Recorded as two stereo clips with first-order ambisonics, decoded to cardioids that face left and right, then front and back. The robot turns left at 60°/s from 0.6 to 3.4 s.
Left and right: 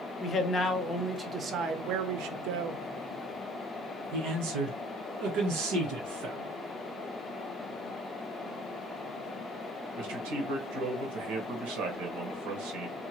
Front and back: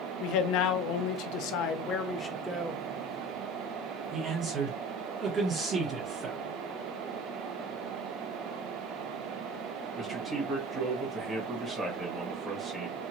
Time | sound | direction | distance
0.2 | a man speaking | 25° left | 0.5 m
4.1 | a man speaking | 105° right | 1.5 m
10.0 | a man speaking | 100° right | 1.1 m